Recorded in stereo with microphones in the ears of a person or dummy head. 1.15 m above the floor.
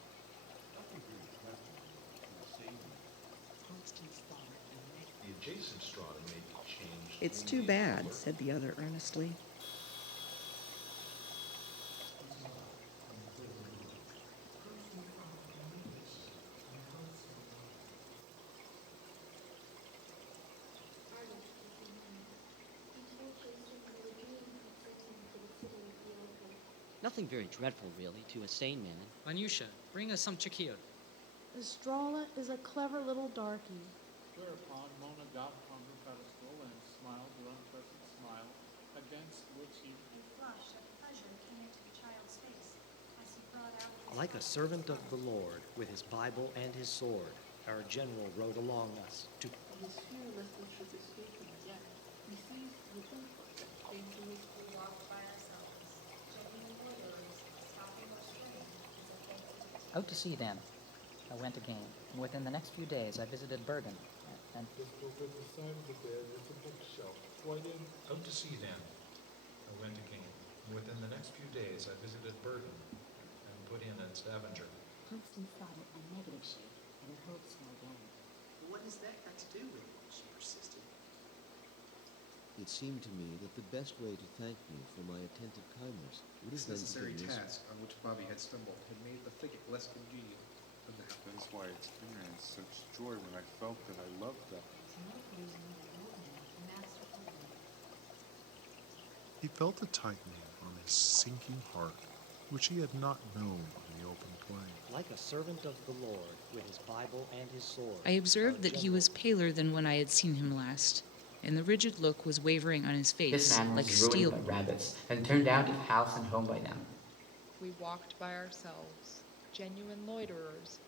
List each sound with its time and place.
0.7 s a man speaking: 50° right (ahead or behind), 7.5 m
3.6 s a woman speaking: 45° left (ahead or behind), 1.6 m
5.2 s a man speaking: 10° right (ahead or behind), 4.5 m
7.2 s a woman speaking: 50° left (ahead or behind), 0.5 m
9.6 s a bell: 30° left (ahead or behind), 5.5 m
12.2 s a man speaking: 50° right (ahead or behind), 9.5 m
14.6 s a woman speaking: 65° right (ahead or behind), 5.5 m
21.1 s a woman speaking: 55° right (ahead or behind), 3.5 m
27.0 s a man speaking: 55° right (ahead or behind), 0.6 m
29.2 s a man speaking: 60° left (ahead or behind), 1.0 m
31.5 s a woman speaking: 20° right (ahead or behind), 0.8 m
34.4 s a man speaking: 30° right (ahead or behind), 2.5 m
40.1 s a woman speaking: 80° right, 5.5 m
44.1 s a man speaking: 60° left (ahead or behind), 1.0 m
49.7 s a woman speaking: 15° right (ahead or behind), 3 m
54.5 s a woman speaking: 65° right (ahead or behind), 7.5 m
59.9 s a man speaking: 20° left (ahead or behind), 0.9 m
64.8 s a man speaking: 35° left (ahead or behind), 3 m
68.1 s a man speaking: 80° right, 4.5 m
75.0 s a woman speaking: 25° left (ahead or behind), 1.6 m
78.6 s a man speaking: 70° right (ahead or behind), 3.5 m
82.6 s a man speaking: 20° left (ahead or behind), 0.7 m
86.5 s a man speaking: 80° left, 2 m
91.2 s a man speaking: 20° right (ahead or behind), 1.8 m
94.7 s a woman speaking: 60° right (ahead or behind), 7.5 m
99.4 s a man speaking: 80° right, 0.5 m
104.9 s a man speaking: 35° right (ahead or behind), 1.0 m
108.0 s a woman speaking: 50° left (ahead or behind), 0.5 m
113.3 s a man speaking: 5° right (ahead or behind), 4.5 m
117.6 s a woman speaking: 5° left (ahead or behind), 1.4 m